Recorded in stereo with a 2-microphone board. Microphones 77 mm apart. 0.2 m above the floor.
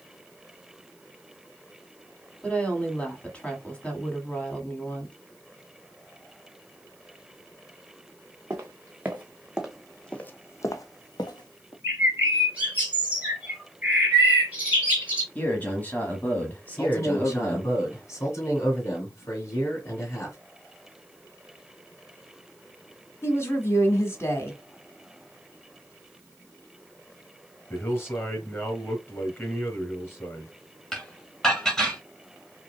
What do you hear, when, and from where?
2.4 s a woman speaking: 15° left (ahead or behind), 1.4 m
8.5 s footsteps: 35° right (ahead or behind), 1.1 m; by 11.7 s 75° left (ahead or behind), 1.0 m
11.8 s a bird: 25° right (ahead or behind), 3 m
15.3 s a man speaking: 20° left (ahead or behind), 1.1 m
16.8 s a man speaking: 40° left (ahead or behind), 1.9 m
23.2 s a woman speaking: 35° left (ahead or behind), 1.3 m
27.7 s a man speaking: 30° left (ahead or behind), 1.5 m
30.9 s dishes clattering: 5° left (ahead or behind), 1.6 m